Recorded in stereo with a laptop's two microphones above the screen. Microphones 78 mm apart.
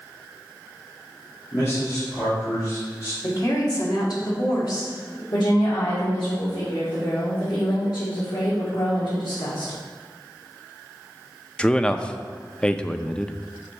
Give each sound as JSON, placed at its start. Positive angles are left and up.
{"t": 1.5, "sound": "a man speaking", "side_deg": 40, "distance_m": 2.5}
{"t": 3.2, "sound": "a woman speaking", "side_deg": 55, "distance_m": 2.0}
{"t": 5.3, "sound": "a woman speaking", "side_deg": 70, "distance_m": 2.5}
{"t": 11.6, "sound": "a man speaking", "side_deg": 10, "distance_m": 0.5}